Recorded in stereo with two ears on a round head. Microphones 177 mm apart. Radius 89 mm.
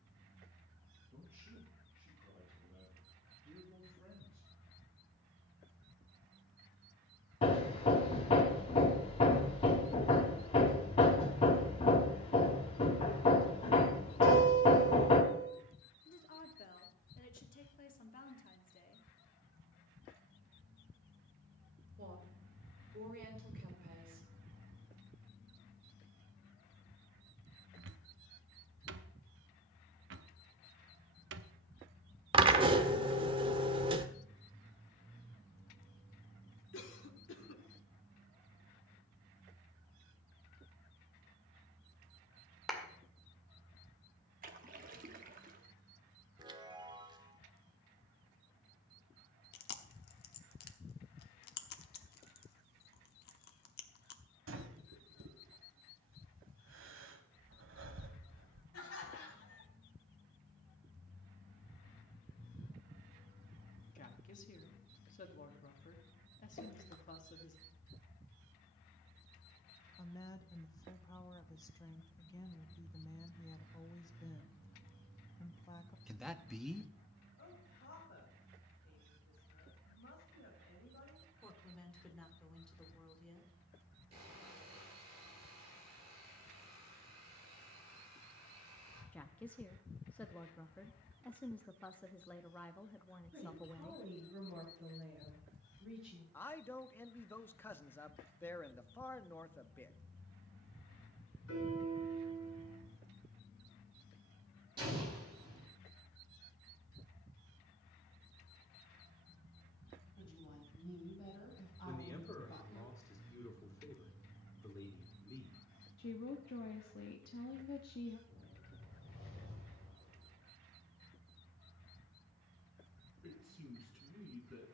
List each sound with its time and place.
1.1 s a man speaking: 10° right (ahead or behind), 8.5 m; by 4.5 s 5° left (ahead or behind), 10 m
7.4 s hammering: 30° left (ahead or behind), 1.8 m
14.2 s a guitar: 80° left, 3 m
16.1 s a woman speaking: 45° left (ahead or behind), 1.8 m
22.0 s a woman speaking: 45° right (ahead or behind), 3 m
27.8 s a cupboard door: 65° right (ahead or behind), 0.6 m
32.3 s a drill: 25° right (ahead or behind), 0.7 m
36.7 s a cough: 70° left (ahead or behind), 1.7 m
42.7 s a clap: centre (ahead or behind), 1.7 m
44.4 s a splash: 45° right (ahead or behind), 1.1 m
46.4 s a chime: 20° right (ahead or behind), 0.8 m
49.5 s chewing: 55° left (ahead or behind), 1.0 m
54.5 s breathing: 70° right (ahead or behind), 1.2 m
58.7 s laughter: 80° left, 4 m
64.0 s a woman speaking: 40° left (ahead or behind), 1.5 m
66.6 s dripping: 35° left (ahead or behind), 1.2 m
70.0 s a woman speaking: 20° left (ahead or behind), 0.8 m
76.1 s a man speaking: 5° right (ahead or behind), 0.7 m
77.4 s a woman speaking: 50° left (ahead or behind), 4.5 m
81.4 s a woman speaking: 5° left (ahead or behind), 2 m
84.1 s sawing: 30° right (ahead or behind), 6.5 m
89.1 s a woman speaking: 5° left (ahead or behind), 0.6 m
93.3 s a woman speaking: 5° right (ahead or behind), 9.5 m
96.3 s a man speaking: 10° left (ahead or behind), 0.7 m
101.5 s a piano: 85° left, 5 m
104.8 s an explosion: 25° right (ahead or behind), 7.5 m
110.2 s a woman speaking: 25° left (ahead or behind), 5 m
111.8 s a man speaking: 15° left (ahead or behind), 1.8 m
116.0 s a woman speaking: 50° left (ahead or behind), 1.0 m
118.3 s a whoosh: 20° left (ahead or behind), 9 m
123.2 s a man speaking: centre (ahead or behind), 6 m